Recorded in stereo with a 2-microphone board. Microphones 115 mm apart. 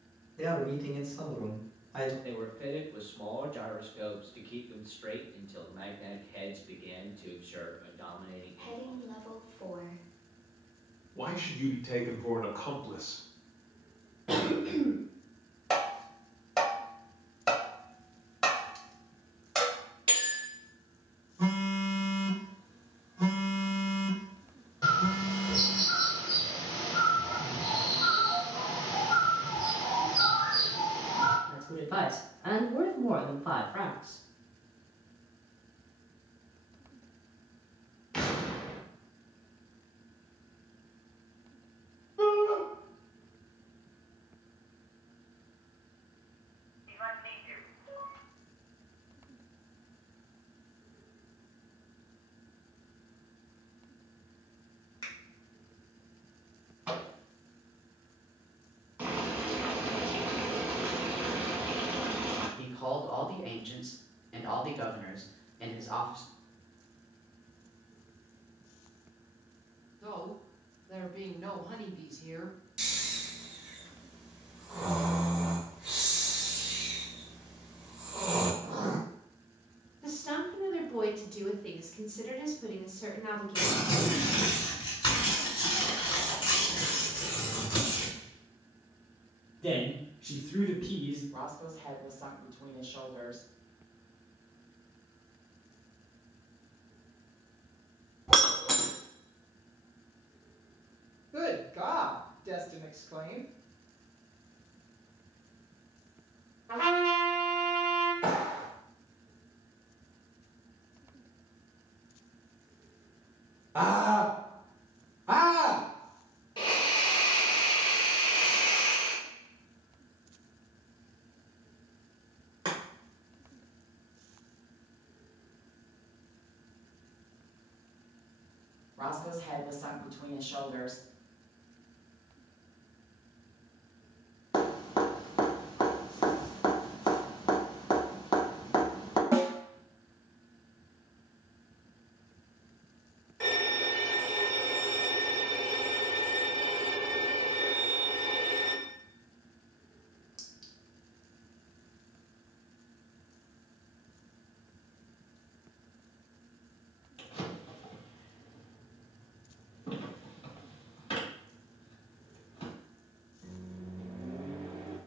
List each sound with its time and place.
0.4 s a man speaking: 5° right (ahead or behind), 1.9 m
2.2 s a man speaking: 20° right (ahead or behind), 0.9 m
8.6 s a woman speaking: 40° left (ahead or behind), 1.3 m
11.2 s a man speaking: 20° left (ahead or behind), 0.8 m
14.3 s a cough: 10° right (ahead or behind), 1.8 m
15.7 s tapping: 5° left (ahead or behind), 0.6 m
20.1 s a bell: 50° right (ahead or behind), 1.8 m
21.4 s a phone buzzing: 25° right (ahead or behind), 0.9 m
24.8 s a bird: 35° left (ahead or behind), 0.8 m
31.5 s a woman speaking: centre (ahead or behind), 1.3 m
38.1 s an explosion: 5° left (ahead or behind), 0.7 m
42.2 s a shout: 20° left (ahead or behind), 1.0 m
46.9 s a man speaking: 30° left (ahead or behind), 1.2 m
55.0 s a finger snap: 35° left (ahead or behind), 1.0 m
56.9 s a microwave: 15° right (ahead or behind), 1.8 m
59.0 s boiling: 20° right (ahead or behind), 0.8 m
62.6 s a man speaking: 5° left (ahead or behind), 1.0 m
70.0 s a woman speaking: centre (ahead or behind), 1.0 m
72.8 s snoring: 10° right (ahead or behind), 0.7 m
78.6 s writing: 45° right (ahead or behind), 1.5 m
80.0 s a woman speaking: 5° left (ahead or behind), 1.0 m
83.5 s tearing paper: 45° left (ahead or behind), 1.6 m
89.6 s a man speaking: 5° left (ahead or behind), 1.6 m
91.3 s a woman speaking: 40° right (ahead or behind), 1.4 m
98.3 s breaking glass: centre (ahead or behind), 0.7 m
101.3 s a woman speaking: 25° right (ahead or behind), 0.8 m
106.7 s a trumpet: 25° right (ahead or behind), 1.0 m
108.2 s a clap: 15° right (ahead or behind), 1.0 m
113.8 s a scream: 20° right (ahead or behind), 0.8 m
116.6 s a hiss: 40° left (ahead or behind), 0.7 m
122.7 s chopping: 45° right (ahead or behind), 1.0 m
129.0 s a woman speaking: 45° right (ahead or behind), 1.8 m
134.5 s dripping: 40° left (ahead or behind), 0.6 m
139.3 s a snare drum: 25° right (ahead or behind), 0.6 m
143.4 s a violin: 5° left (ahead or behind), 1.7 m
150.4 s a clink: 5° right (ahead or behind), 0.7 m
157.2 s a drawer: 55° left (ahead or behind), 1.1 m
163.4 s a microwave: 40° right (ahead or behind), 1.3 m